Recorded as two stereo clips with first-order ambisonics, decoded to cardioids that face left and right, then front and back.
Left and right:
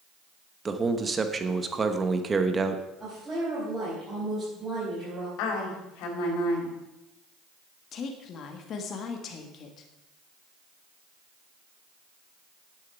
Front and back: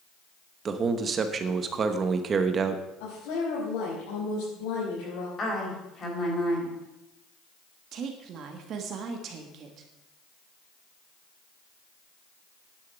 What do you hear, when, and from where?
0.7 s a man speaking: 150° right, 1.0 m
3.0 s a woman speaking: 10° right, 4.5 m
5.4 s a woman speaking: 70° left, 4 m
7.9 s a woman speaking: 140° left, 1.4 m